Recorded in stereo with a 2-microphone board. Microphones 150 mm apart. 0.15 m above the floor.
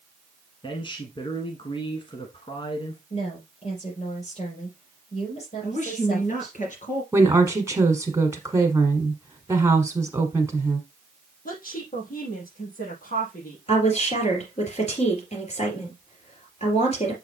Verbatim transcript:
Then she bitterly grieved for the pride and... No, answered Nora sternly. You must not I be wish so you selfish. May not catch cold. When Archie chose to go to Clavering, the house was open to him. Let cheap bohemians consider coffee to eat. I was shattered with fatigue and excitement. I wanted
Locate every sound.
0.6 s a man speaking: 35° left (ahead or behind), 1.2 m
3.1 s a woman speaking: 50° left (ahead or behind), 4.5 m
5.6 s a woman speaking: 55° left (ahead or behind), 3 m
7.1 s a woman speaking: 20° right (ahead or behind), 1.1 m
11.4 s a woman speaking: 70° left (ahead or behind), 5.5 m
13.7 s a woman speaking: 45° left (ahead or behind), 3 m